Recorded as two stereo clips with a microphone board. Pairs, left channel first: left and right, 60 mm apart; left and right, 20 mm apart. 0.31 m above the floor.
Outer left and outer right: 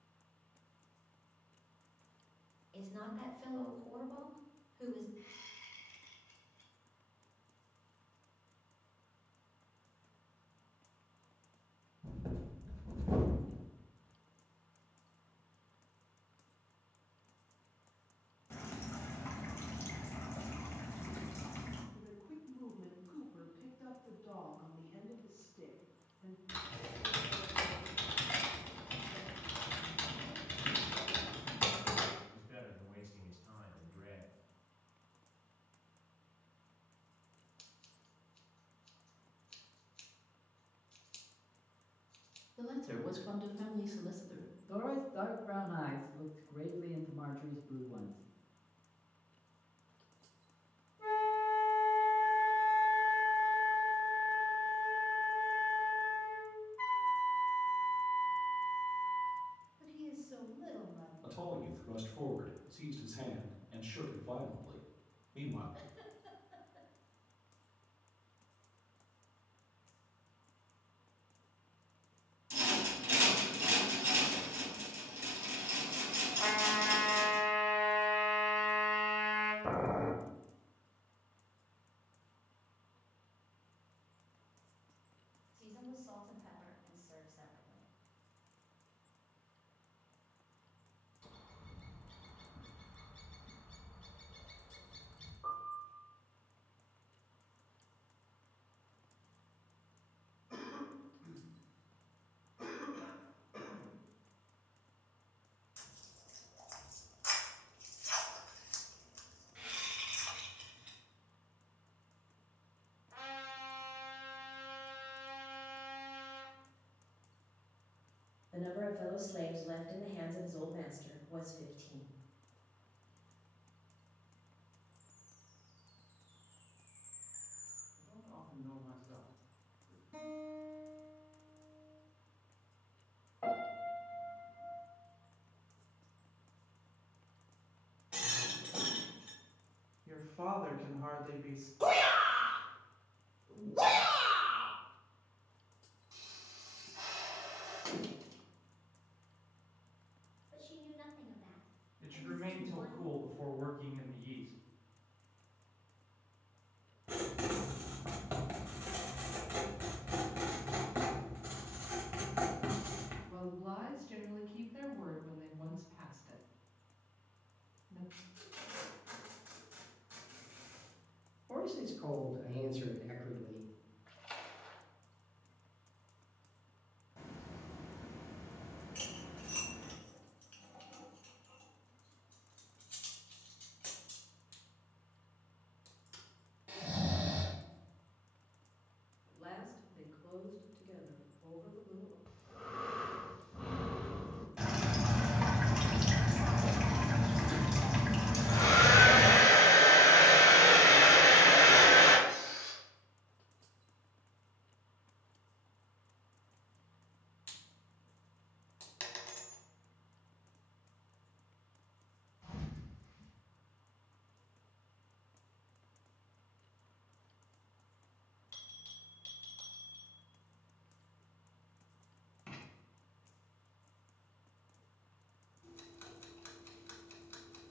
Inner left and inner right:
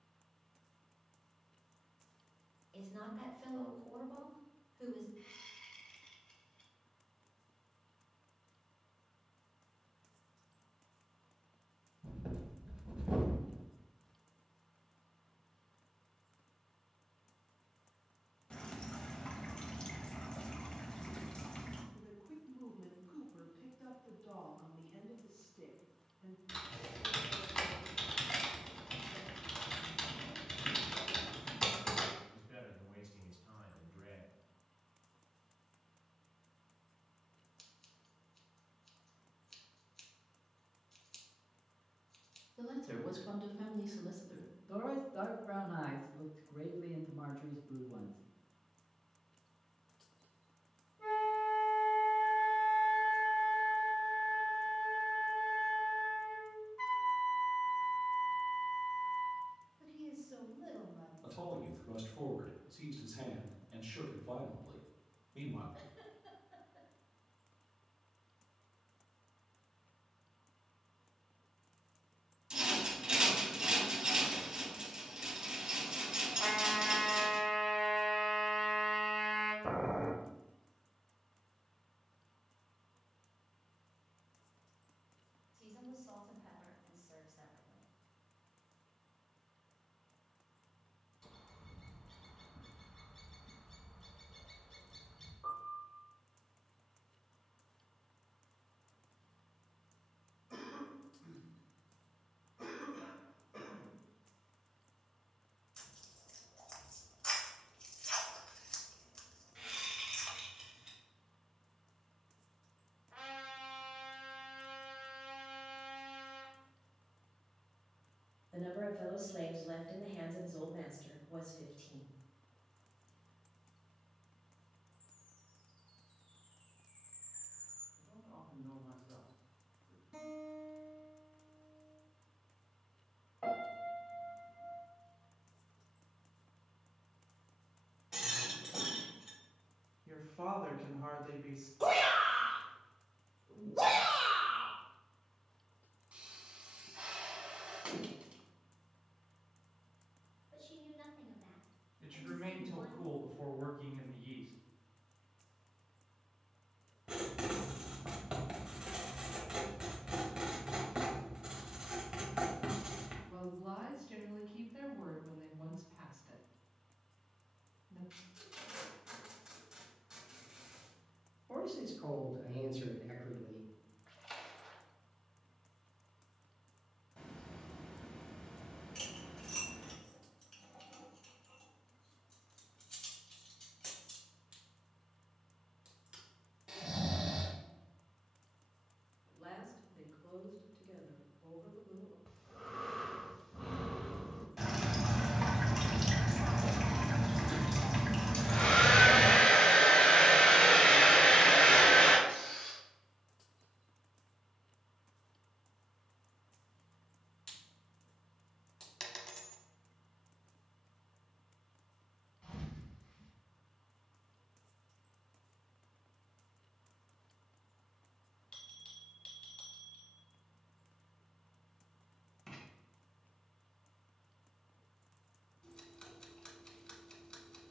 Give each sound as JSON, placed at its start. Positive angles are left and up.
{"t": 2.7, "sound": "a woman speaking", "side_deg": -5, "distance_m": 1.3}
{"t": 5.2, "sound": "a whoosh", "side_deg": 50, "distance_m": 0.8}
{"t": 12.0, "sound": "breathing", "side_deg": -60, "distance_m": 1.0}
{"t": 18.5, "sound": "dripping", "side_deg": 45, "distance_m": 0.6}
{"t": 21.9, "sound": "a woman speaking", "side_deg": 50, "distance_m": 1.7}
{"t": 26.5, "sound": "typing on a keyboard", "side_deg": 35, "distance_m": 0.8}
{"t": 32.2, "sound": "a man speaking", "side_deg": -45, "distance_m": 2.0}
{"t": 37.6, "sound": "scissors", "side_deg": 15, "distance_m": 0.8}
{"t": 42.6, "sound": "a woman speaking", "side_deg": 0, "distance_m": 1.2}
{"t": 44.7, "sound": "a man speaking", "side_deg": 40, "distance_m": 1.4}
{"t": 51.0, "sound": "a flute", "side_deg": 65, "distance_m": 2.0}
{"t": 56.8, "sound": "a flute", "side_deg": 30, "distance_m": 0.6}
{"t": 59.8, "sound": "a woman speaking", "side_deg": -10, "distance_m": 1.1}
{"t": 61.2, "sound": "a man speaking", "side_deg": -20, "distance_m": 1.5}
{"t": 65.7, "sound": "a giggle", "side_deg": -5, "distance_m": 1.1}
{"t": 72.5, "sound": "a rattle", "side_deg": -45, "distance_m": 0.9}
{"t": 76.4, "sound": "a trumpet", "side_deg": 20, "distance_m": 0.9}
{"t": 79.6, "sound": "boiling", "side_deg": -5, "distance_m": 0.5}
{"t": 85.5, "sound": "a woman speaking", "side_deg": -20, "distance_m": 1.7}
{"t": 91.2, "sound": "a bird", "side_deg": 20, "distance_m": 0.8}
{"t": 95.4, "sound": "a piano", "side_deg": 45, "distance_m": 1.7}
{"t": 100.5, "sound": "a cough", "side_deg": 15, "distance_m": 1.4}
{"t": 105.8, "sound": "tearing paper", "side_deg": 40, "distance_m": 0.8}
{"t": 109.5, "sound": "a whoosh", "side_deg": -25, "distance_m": 1.3}
{"t": 113.1, "sound": "a trumpet", "side_deg": -55, "distance_m": 1.4}
{"t": 118.5, "sound": "a woman speaking", "side_deg": 45, "distance_m": 1.9}
{"t": 124.9, "sound": "a chime", "side_deg": 70, "distance_m": 1.5}
{"t": 128.0, "sound": "a man speaking", "side_deg": 10, "distance_m": 1.4}
{"t": 130.1, "sound": "a guitar", "side_deg": -40, "distance_m": 1.4}
{"t": 133.4, "sound": "a piano", "side_deg": 35, "distance_m": 1.6}
{"t": 138.1, "sound": "a rattle", "side_deg": -20, "distance_m": 1.2}
{"t": 140.1, "sound": "a woman speaking", "side_deg": -35, "distance_m": 1.0}
{"t": 141.8, "sound": "a shout", "side_deg": -15, "distance_m": 0.9}
{"t": 146.1, "sound": "a pop", "side_deg": -75, "distance_m": 0.6}
{"t": 150.5, "sound": "a woman speaking", "side_deg": 20, "distance_m": 1.6}
{"t": 152.0, "sound": "a man speaking", "side_deg": -50, "distance_m": 1.6}
{"t": 157.1, "sound": "writing", "side_deg": -40, "distance_m": 0.8}
{"t": 163.3, "sound": "a woman speaking", "side_deg": -30, "distance_m": 1.4}
{"t": 168.1, "sound": "tape being pulled", "side_deg": -35, "distance_m": 1.9}
{"t": 171.5, "sound": "a man speaking", "side_deg": -10, "distance_m": 1.3}
{"t": 174.1, "sound": "a splash", "side_deg": 15, "distance_m": 0.6}
{"t": 177.2, "sound": "a hiss", "side_deg": 55, "distance_m": 0.7}
{"t": 178.9, "sound": "cutlery clinking", "side_deg": 30, "distance_m": 1.1}
{"t": 184.5, "sound": "a crack", "side_deg": -55, "distance_m": 1.6}
{"t": 186.7, "sound": "snoring", "side_deg": -30, "distance_m": 0.7}
{"t": 189.2, "sound": "a woman speaking", "side_deg": 20, "distance_m": 1.2}
{"t": 192.3, "sound": "breathing", "side_deg": 15, "distance_m": 0.5}
{"t": 194.6, "sound": "dripping", "side_deg": -10, "distance_m": 0.8}
{"t": 198.3, "sound": "a hair dryer", "side_deg": 75, "distance_m": 0.8}
{"t": 202.3, "sound": "a squeak", "side_deg": 70, "distance_m": 1.9}
{"t": 207.5, "sound": "a crack", "side_deg": 40, "distance_m": 1.8}
{"t": 209.0, "sound": "a dropped coin", "side_deg": 35, "distance_m": 0.7}
{"t": 212.4, "sound": "a thud", "side_deg": 55, "distance_m": 1.0}
{"t": 218.5, "sound": "a bell", "side_deg": 45, "distance_m": 1.0}
{"t": 222.5, "sound": "writing", "side_deg": 20, "distance_m": 1.2}
{"t": 225.6, "sound": "ticking", "side_deg": 40, "distance_m": 0.6}